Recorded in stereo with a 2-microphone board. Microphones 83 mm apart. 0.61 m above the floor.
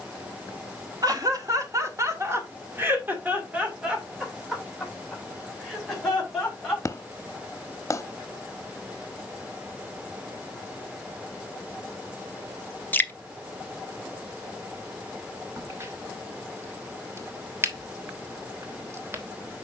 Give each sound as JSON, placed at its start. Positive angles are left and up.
{"t": 1.0, "sound": "laughter", "side_deg": -50, "distance_m": 1.7}
{"t": 6.8, "sound": "an explosion", "side_deg": 35, "distance_m": 0.7}
{"t": 12.9, "sound": "dripping", "side_deg": 25, "distance_m": 0.6}
{"t": 15.6, "sound": "a crack", "side_deg": -35, "distance_m": 1.2}